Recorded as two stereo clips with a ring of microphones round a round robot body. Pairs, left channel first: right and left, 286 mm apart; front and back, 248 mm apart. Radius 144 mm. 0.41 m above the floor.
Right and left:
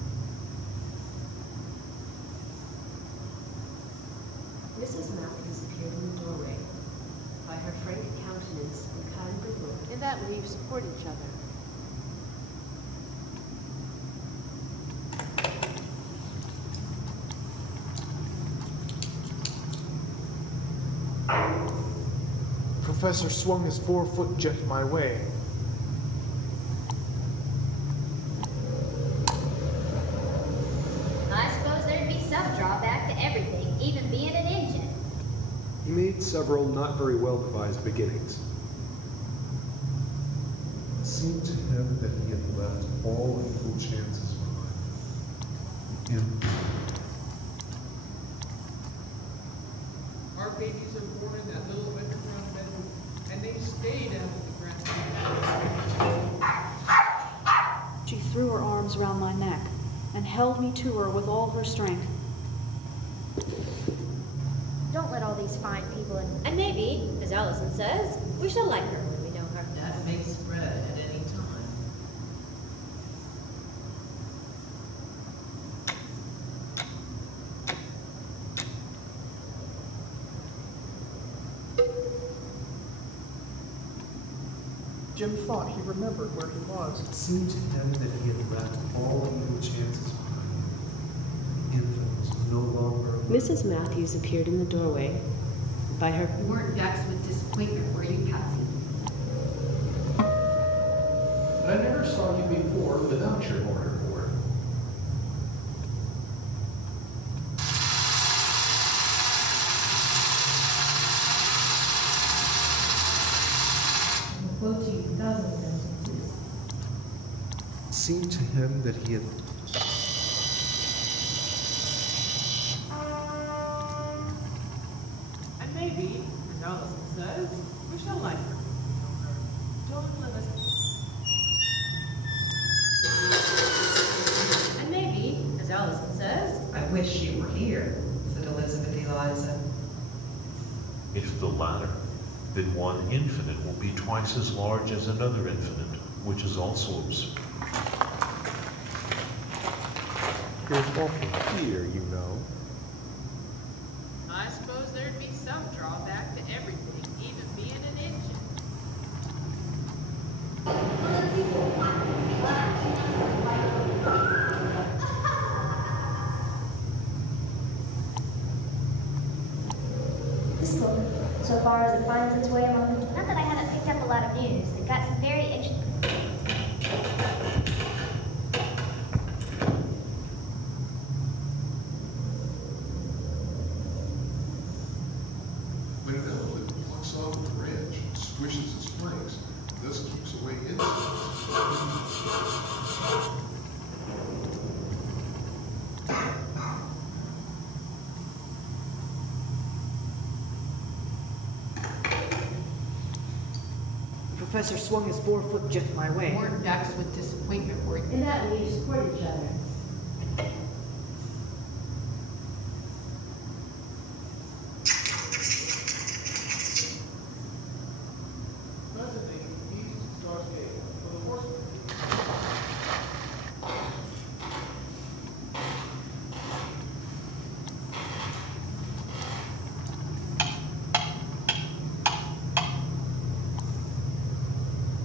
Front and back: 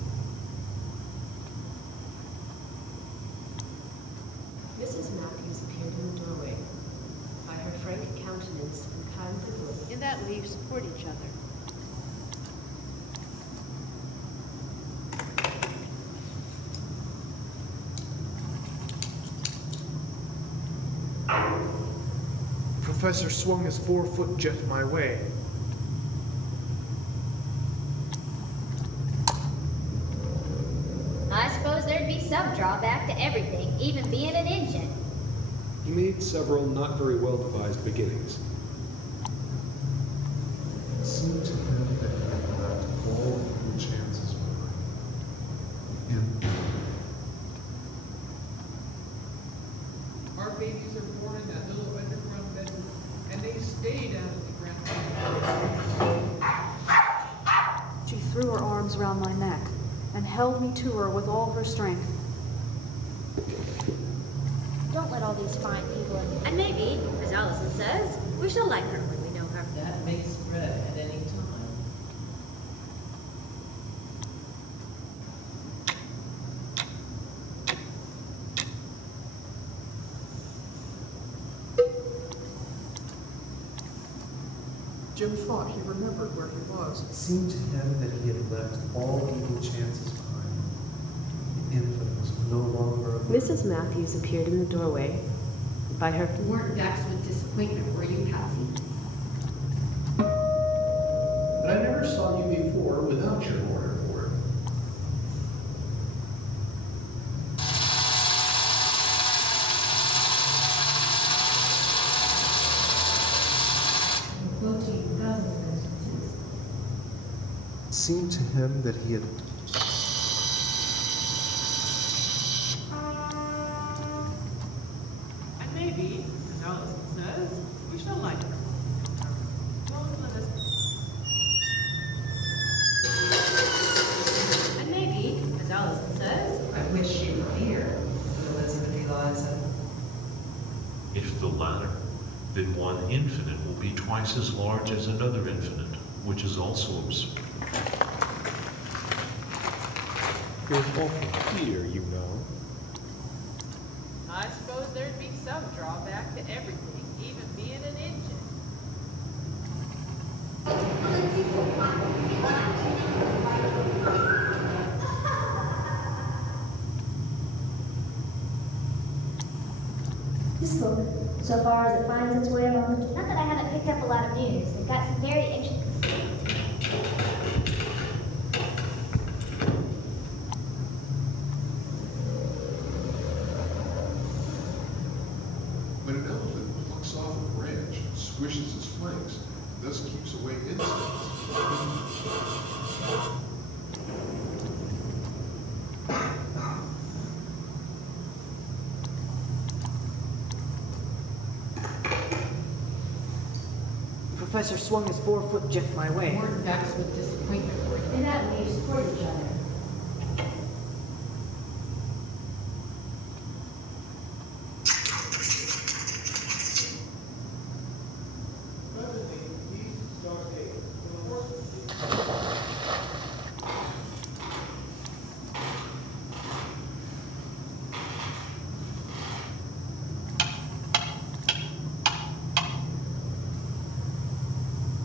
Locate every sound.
4.8 s a woman speaking: 170° left, 3.5 m
9.9 s a woman speaking: 20° left, 1.0 m
15.1 s a zipper: 15° right, 1.1 m
21.3 s a clunk: 165° right, 2.5 m
22.8 s a man speaking: 160° right, 0.9 m
29.3 s a splash: 100° left, 1.1 m
31.3 s a woman speaking: 130° left, 1.6 m
35.9 s a man speaking: 160° right, 1.1 m
41.0 s a man speaking: 10° right, 1.8 m
46.4 s an explosion: 70° right, 2 m
50.4 s a woman speaking: 135° right, 2 m
54.9 s a sliding door: 80° right, 2.5 m
56.4 s a dog barking: 55° right, 8.5 m
58.1 s a woman speaking: 55° right, 1.0 m
63.4 s a zipper: 165° right, 1.7 m
64.9 s a woman speaking: 160° left, 1.1 m
66.4 s a woman speaking: 155° left, 1.6 m
69.7 s a woman speaking: 65° right, 6 m
75.9 s ticking: 170° right, 0.6 m
81.8 s a cowbell: 100° left, 2.5 m
85.2 s a woman speaking: 175° left, 1.6 m
87.1 s a man speaking: 90° right, 2 m
93.3 s a woman speaking: 70° right, 0.9 m
96.4 s a woman speaking: 60° right, 5.5 m
100.2 s a guitar: 120° right, 0.9 m
101.6 s a man speaking: 175° right, 9 m
107.6 s a drill: 65° left, 1.9 m
114.3 s a woman speaking: 175° left, 7.5 m
117.9 s a man speaking: 65° left, 1.0 m
119.4 s a camera shutter: 155° left, 1.2 m
122.9 s a trumpet: 60° right, 6 m
125.6 s a woman speaking: 10° right, 3 m
130.6 s a squeak: 125° right, 4 m
133.0 s a blender: 50° right, 2 m
134.8 s a woman speaking: 35° right, 3.5 m
136.7 s a woman speaking: 175° left, 7.5 m
141.1 s a man speaking: 170° right, 2.5 m
147.4 s footsteps: 65° left, 1.7 m; by 151.7 s 10° right, 2.5 m
150.7 s a man speaking: 15° left, 0.9 m
154.3 s a woman speaking: 95° right, 1.5 m
160.7 s a bird: 160° left, 2.5 m
165.0 s laughter: 115° right, 2.5 m
170.6 s a woman speaking: 105° right, 3.5 m
173.1 s a woman speaking: 80° right, 3.5 m
175.8 s a squeak: 10° left, 4 m
186.0 s a man speaking: 135° right, 5 m
190.8 s dishes clattering: 115° right, 1.0 m
193.8 s an explosion: 60° right, 5.5 m
196.1 s a cough: 75° right, 3.5 m
201.8 s a zipper: 110° right, 3.5 m
204.3 s a man speaking: 125° left, 1.1 m
206.2 s a woman speaking: 80° right, 3.5 m
208.1 s a woman speaking: 175° right, 6 m
210.2 s a cupboard door: 170° right, 2.5 m
214.8 s scissors: 150° left, 2.5 m
218.9 s a man speaking: 50° right, 7 m
221.9 s a splash: 110° left, 0.8 m
223.6 s a dropped coin: 160° right, 9 m
230.4 s cutlery clinking: 175° left, 1.4 m